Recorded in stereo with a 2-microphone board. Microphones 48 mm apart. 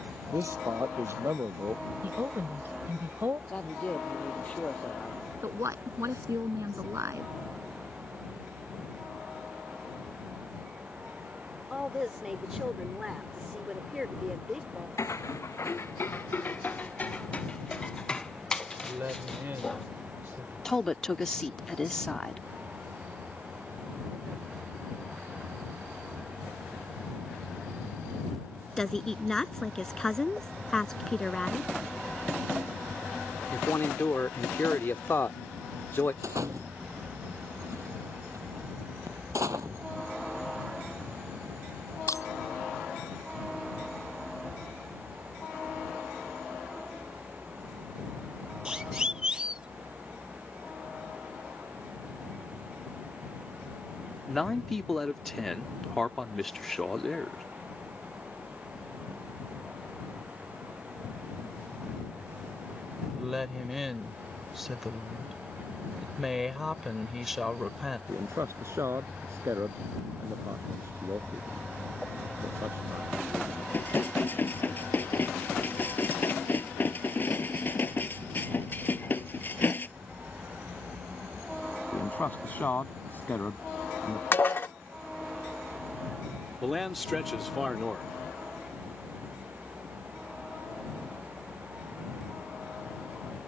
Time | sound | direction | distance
0.3 | a man speaking | 55° right (ahead or behind) | ?
2.0 | a woman speaking | 45° right (ahead or behind) | ?
3.5 | a man speaking | 25° left (ahead or behind) | ?
5.4 | a woman speaking | 70° right (ahead or behind) | ?
11.7 | a woman speaking | 10° right (ahead or behind) | ?
15.0 | footsteps | 75° left (ahead or behind) | ?
18.8 | a woman speaking | 45° right (ahead or behind) | ?
20.6 | a woman speaking | 10° left (ahead or behind) | ?
28.8 | a woman speaking | 10° left (ahead or behind) | ?
33.5 | a man speaking | 50° left (ahead or behind) | ?
36.2 | a door slam | 85° right | ?
42.1 | breaking glass | 85° left | ?
48.6 | a siren | 15° right (ahead or behind) | ?
54.3 | a man speaking | 5° left (ahead or behind) | ?
63.1 | a woman speaking | 5° right (ahead or behind) | ?
68.1 | a man speaking | 60° right (ahead or behind) | ?
73.7 | dishes clattering | 40° left (ahead or behind) | ?
81.9 | a man speaking | 35° left (ahead or behind) | ?
84.3 | dishes clattering | 45° left (ahead or behind) | ?
86.6 | a man speaking | 5° right (ahead or behind) | ?